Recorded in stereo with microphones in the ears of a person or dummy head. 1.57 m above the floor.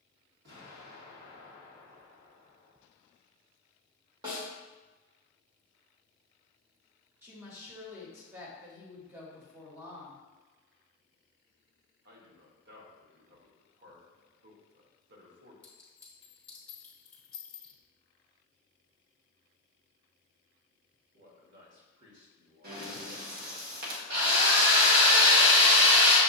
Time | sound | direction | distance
0.5 | an explosion | 65° right (ahead or behind) | 1.6 m
4.2 | a snare drum | 25° right (ahead or behind) | 1.1 m
7.2 | a woman speaking | 10° right (ahead or behind) | 1.0 m
12.1 | a man speaking | 60° right (ahead or behind) | 1.1 m
15.6 | a clink | 5° left (ahead or behind) | 1.2 m
21.1 | a man speaking | 70° right (ahead or behind) | 1.7 m
22.6 | breathing | 55° right (ahead or behind) | 1.0 m
24.1 | a drill | 55° right (ahead or behind) | 1.5 m